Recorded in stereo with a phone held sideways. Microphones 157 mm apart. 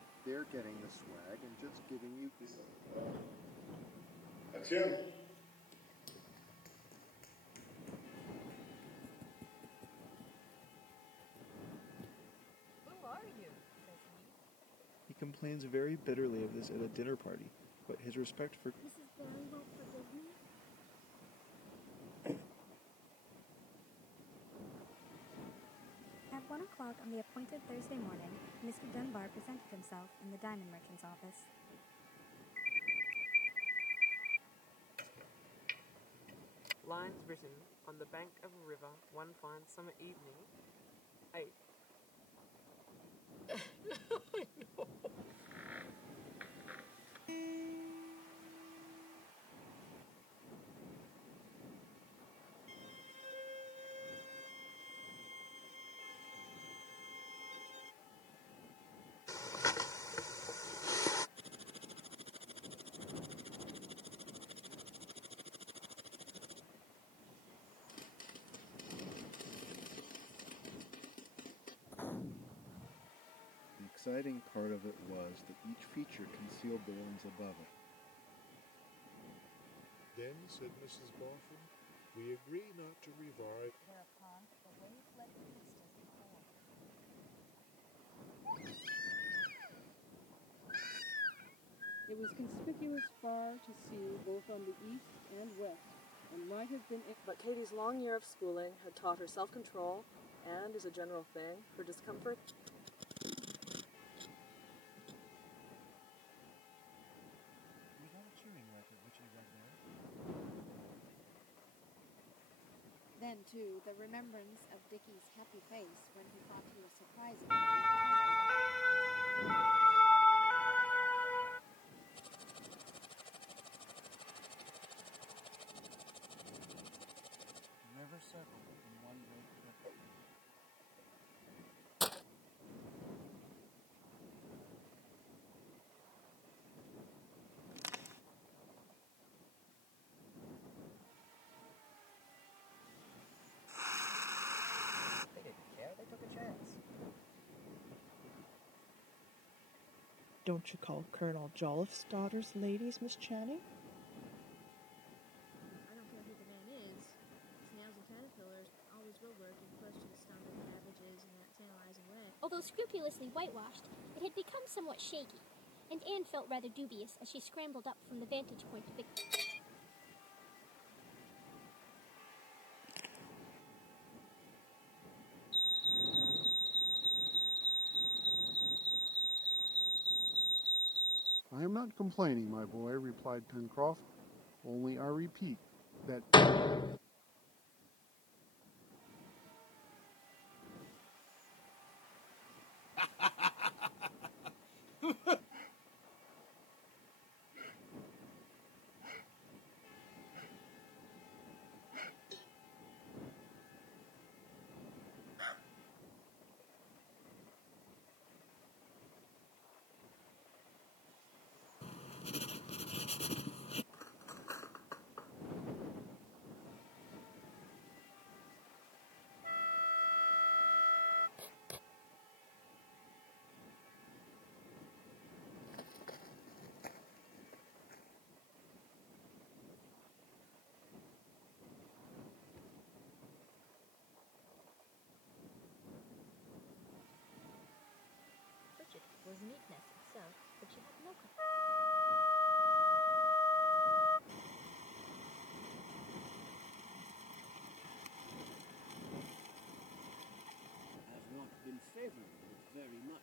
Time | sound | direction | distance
0.2 | a man speaking | 20° right (ahead or behind) | ?
2.4 | running footsteps | 70° right (ahead or behind) | ?
9.0 | footsteps | 60° right (ahead or behind) | ?
12.9 | a woman speaking | 5° left (ahead or behind) | ?
15.1 | a man speaking | 60° left (ahead or behind) | ?
18.8 | a woman speaking | 30° left (ahead or behind) | ?
22.2 | a thud | 15° right (ahead or behind) | ?
26.3 | a woman speaking | 15° left (ahead or behind) | ?
32.6 | an alarm | 60° right (ahead or behind) | ?
35.0 | chopping | 75° right (ahead or behind) | ?
36.8 | a woman speaking | 15° left (ahead or behind) | ?
43.5 | a giggle | 5° left (ahead or behind) | ?
45.3 | a crack | 10° right (ahead or behind) | ?
47.3 | a guitar | 80° right | ?
52.7 | a violin | 50° right (ahead or behind) | ?
59.3 | breathing | 20° left (ahead or behind) | ?
61.4 | typing on a keyboard | 40° right (ahead or behind) | ?
67.9 | a pop | 60° left (ahead or behind) | ?
71.9 | a gunshot | 10° left (ahead or behind) | ?
73.8 | a man speaking | 75° left (ahead or behind) | ?
80.1 | a man speaking | 85° left | ?
83.8 | a woman speaking | 20° left (ahead or behind) | ?
88.5 | a baby crying | 75° right (ahead or behind) | ?
92.1 | a woman speaking | 50° left (ahead or behind) | ?
97.2 | a woman speaking | 30° left (ahead or behind) | ?
102.5 | tape being pulled | 35° right (ahead or behind) | ?
108.0 | a man speaking | 60° right (ahead or behind) | ?
113.2 | a woman speaking | 60° left (ahead or behind) | ?
117.5 | a siren | 5° right (ahead or behind) | ?
122.2 | typing on a keyboard | 35° left (ahead or behind) | ?
127.8 | a man speaking | 35° right (ahead or behind) | ?
129.8 | a whoosh | 55° right (ahead or behind) | ?
132.0 | breaking glass | centre (ahead or behind) | ?
137.7 | crushing | 15° right (ahead or behind) | ?
143.7 | a scream | 15° right (ahead or behind) | ?
145.3 | a man speaking | 15° left (ahead or behind) | ?
150.5 | a woman speaking | 45° right (ahead or behind) | ?
155.9 | a woman speaking | 25° left (ahead or behind) | ?
162.4 | a woman speaking | 35° right (ahead or behind) | ?
169.2 | a bell | centre (ahead or behind) | ?
172.8 | crushing | 15° right (ahead or behind) | ?
175.5 | a fire alarm | 40° left (ahead or behind) | ?
181.5 | a man speaking | 25° right (ahead or behind) | ?
186.3 | a door slam | 30° left (ahead or behind) | ?
193.0 | laughter | 40° left (ahead or behind) | ?
195.5 | a whoosh | 70° right (ahead or behind) | ?
202.3 | a cowbell | 75° right (ahead or behind) | ?
205.4 | a dog barking | 25° right (ahead or behind) | ?
211.8 | writing | 40° left (ahead or behind) | ?
213.9 | cutlery clinking | 20° left (ahead or behind) | ?
219.4 | a flute | 60° right (ahead or behind) | ?
221.4 | writing | 10° right (ahead or behind) | ?
225.6 | running footsteps | 65° left (ahead or behind) | ?
232.6 | a cupboard door | 5° left (ahead or behind) | ?
238.8 | a woman speaking | 5° right (ahead or behind) | ?
241.4 | a flute | 20° left (ahead or behind) | ?
244.3 | crushing | 45° right (ahead or behind) | ?
251.1 | a man speaking | 60° right (ahead or behind) | ?